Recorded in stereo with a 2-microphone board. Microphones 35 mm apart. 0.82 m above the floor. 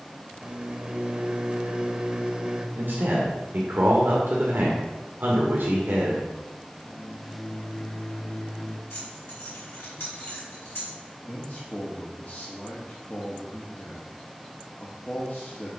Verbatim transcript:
Instead, he crawled up to the bank, under which he hid. Let's forward, slide forward and down. A false step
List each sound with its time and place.
0.4 s a microwave: 20° right (ahead or behind), 0.7 m
2.8 s a man speaking: 60° right (ahead or behind), 1.7 m
6.8 s a microwave: 25° left (ahead or behind), 0.8 m
8.9 s keys jangling: 75° left (ahead or behind), 3.5 m
11.3 s a man speaking: 50° left (ahead or behind), 1.4 m